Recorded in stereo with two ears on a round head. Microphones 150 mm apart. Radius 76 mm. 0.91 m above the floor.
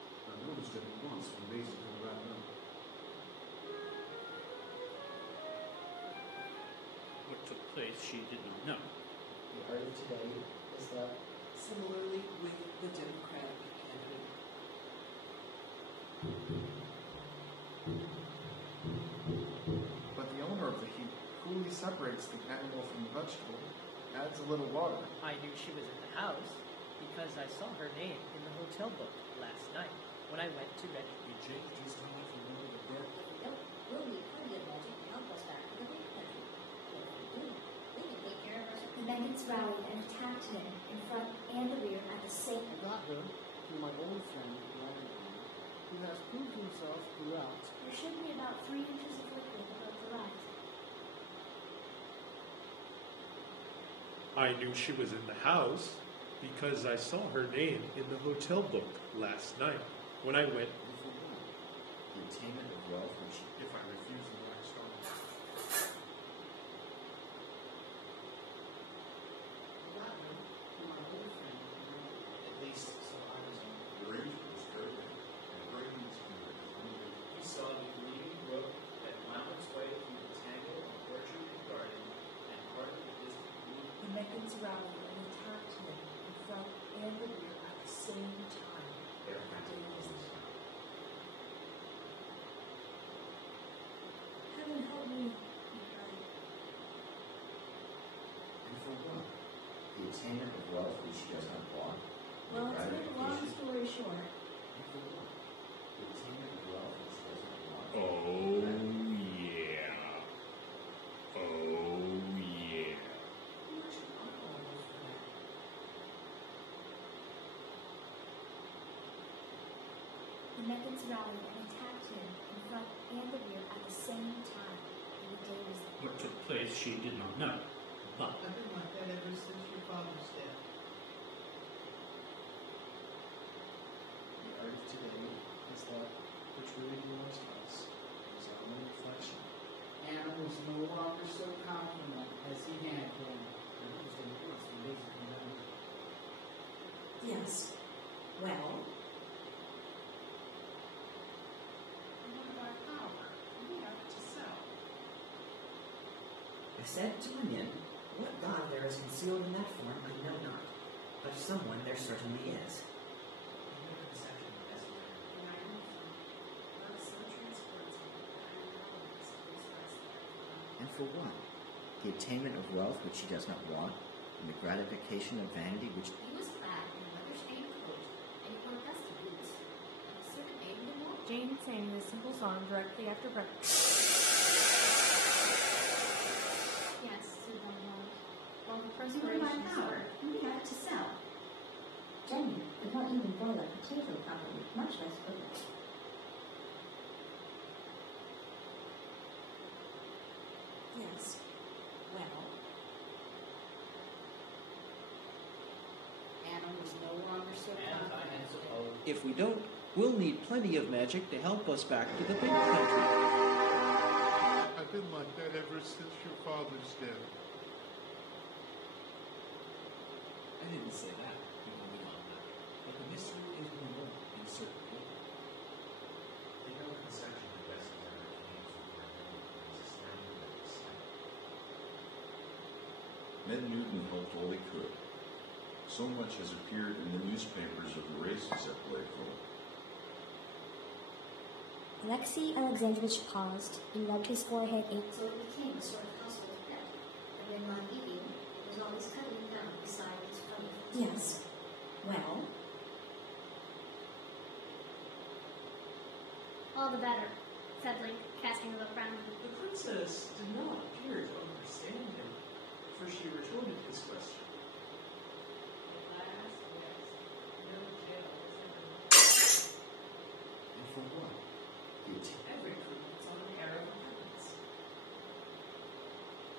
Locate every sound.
0.3 s a man speaking: 10° left (ahead or behind), 1.7 m
3.6 s a flute: 35° left (ahead or behind), 2 m
7.3 s a man speaking: 50° left (ahead or behind), 0.5 m
9.5 s a man speaking: 55° left (ahead or behind), 4 m
11.6 s a woman speaking: 40° left (ahead or behind), 2 m
16.2 s tapping: 75° left (ahead or behind), 3 m
20.2 s a man speaking: 5° right (ahead or behind), 0.9 m
25.2 s a woman speaking: 5° left (ahead or behind), 0.5 m
31.2 s a man speaking: 75° left (ahead or behind), 1.0 m
33.1 s a woman speaking: 20° left (ahead or behind), 1.3 m
39.0 s a woman speaking: 40° left (ahead or behind), 2 m
42.7 s a man speaking: 30° left (ahead or behind), 0.6 m
47.8 s a woman speaking: 15° left (ahead or behind), 1.8 m
54.4 s a woman speaking: 50° right (ahead or behind), 0.5 m
60.8 s a man speaking: 45° left (ahead or behind), 1.0 m
63.6 s a man speaking: 75° left (ahead or behind), 1.0 m
65.0 s cutlery clinking: 80° right, 0.6 m
69.8 s a man speaking: 85° left, 3.5 m
72.4 s a man speaking: 50° left (ahead or behind), 2.5 m
73.9 s a man speaking: 70° left (ahead or behind), 3 m
77.3 s a man speaking: 45° left (ahead or behind), 3.5 m
84.0 s a woman speaking: 25° left (ahead or behind), 1.9 m
89.2 s a man speaking: 10° left (ahead or behind), 1.2 m
94.5 s a woman speaking: 25° left (ahead or behind), 3 m
98.6 s a man speaking: 60° left (ahead or behind), 3.5 m
102.5 s a woman speaking: 65° left (ahead or behind), 2.5 m
104.7 s a man speaking: 45° left (ahead or behind), 2.5 m
107.9 s a man speaking: 50° left (ahead or behind), 0.6 m
113.7 s a woman speaking: 35° left (ahead or behind), 4 m
120.6 s a woman speaking: 15° right (ahead or behind), 1.3 m
126.0 s a man speaking: 40° right (ahead or behind), 1.1 m
128.4 s a man speaking: 25° right (ahead or behind), 1.5 m
134.4 s a man speaking: 75° left (ahead or behind), 1.3 m
140.0 s a woman speaking: 25° left (ahead or behind), 4 m
143.8 s a man speaking: 20° left (ahead or behind), 4.5 m
147.2 s a woman speaking: 40° left (ahead or behind), 2.0 m
152.2 s a woman speaking: 5° left (ahead or behind), 2 m
156.8 s a man speaking: 55° right (ahead or behind), 0.8 m
163.7 s a man speaking: 65° left (ahead or behind), 2.5 m
165.3 s a woman speaking: 85° left, 3 m
170.8 s a man speaking: 55° left (ahead or behind), 0.6 m
176.2 s a woman speaking: 75° left (ahead or behind), 1.7 m
181.3 s a woman speaking: 35° right (ahead or behind), 0.6 m
183.6 s boiling: 75° left (ahead or behind), 2.5 m
187.0 s a woman speaking: 15° left (ahead or behind), 0.9 m
189.1 s a woman speaking: 45° left (ahead or behind), 3 m
192.3 s a woman speaking: 25° left (ahead or behind), 2 m
195.5 s a snare drum: 25° left (ahead or behind), 2.5 m
200.9 s a woman speaking: 30° right (ahead or behind), 0.8 m
206.4 s a woman speaking: 45° right (ahead or behind), 0.9 m
207.7 s a man speaking: 50° left (ahead or behind), 3.5 m
209.1 s a woman speaking: 45° right (ahead or behind), 0.5 m
212.1 s a bell: 20° right (ahead or behind), 0.6 m
214.8 s a man speaking: centre (ahead or behind), 0.6 m
220.6 s a man speaking: 40° left (ahead or behind), 1.1 m
226.6 s a man speaking: 40° left (ahead or behind), 3.5 m
233.4 s a man speaking: 35° left (ahead or behind), 1.0 m
238.5 s a clink: 10° left (ahead or behind), 0.8 m
242.0 s a woman speaking: 25° left (ahead or behind), 0.5 m
245.1 s a woman speaking: 80° left, 3.5 m
250.9 s a woman speaking: 30° left (ahead or behind), 0.9 m
256.8 s a woman speaking: 50° left (ahead or behind), 1.3 m
259.4 s a woman speaking: 55° left (ahead or behind), 4 m
265.8 s a woman speaking: 70° left (ahead or behind), 4 m
269.1 s breaking glass: 70° left (ahead or behind), 4 m
270.8 s a man speaking: 45° left (ahead or behind), 1.7 m
272.4 s a woman speaking: 70° left (ahead or behind), 2.5 m